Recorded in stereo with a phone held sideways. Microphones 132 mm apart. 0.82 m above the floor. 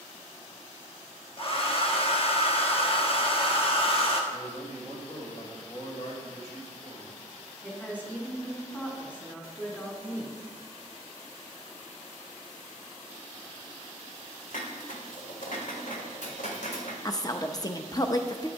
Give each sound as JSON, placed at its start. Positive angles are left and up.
{"t": 1.4, "sound": "a hair dryer", "side_deg": 45, "distance_m": 1.3}
{"t": 4.3, "sound": "a man speaking", "side_deg": 55, "distance_m": 4.0}
{"t": 7.6, "sound": "a woman speaking", "side_deg": 15, "distance_m": 3.0}
{"t": 14.5, "sound": "dishes clattering", "side_deg": 75, "distance_m": 1.8}
{"t": 17.1, "sound": "a woman speaking", "side_deg": 30, "distance_m": 0.7}